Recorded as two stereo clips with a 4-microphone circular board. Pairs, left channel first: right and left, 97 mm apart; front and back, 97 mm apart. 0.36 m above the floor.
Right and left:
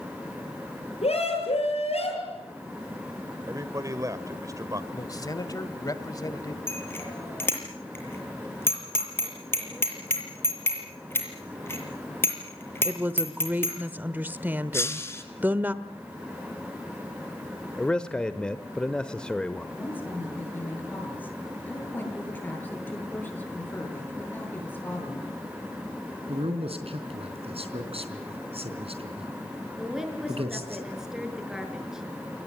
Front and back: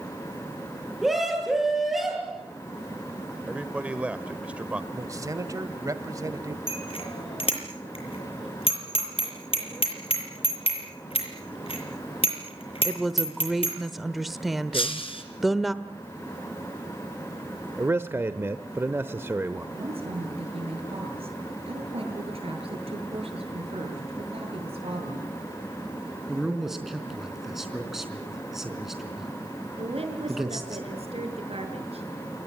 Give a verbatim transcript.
Everybody laughed at Mister Buckle. Senator, Representative. It was a great misunderstanding, though not. A risk, I admit, but a necessary one. The room was kept like this, works, said Mister Buckle. Against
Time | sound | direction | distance
1.0 | a scream | 90° right | 8 m
3.5 | a man speaking | 110° left | 1.7 m
4.9 | a man speaking | 135° right | 1.8 m
6.7 | a bicycle bell | 25° right | 6.5 m
12.8 | a woman speaking | 95° left | 1.0 m
14.7 | breaking glass | 25° right | 2.5 m
17.8 | a man speaking | 160° right | 1.0 m
19.8 | a woman speaking | 160° right | 7.5 m
26.3 | a man speaking | 95° left | 4 m
29.8 | a woman speaking | 175° left | 5 m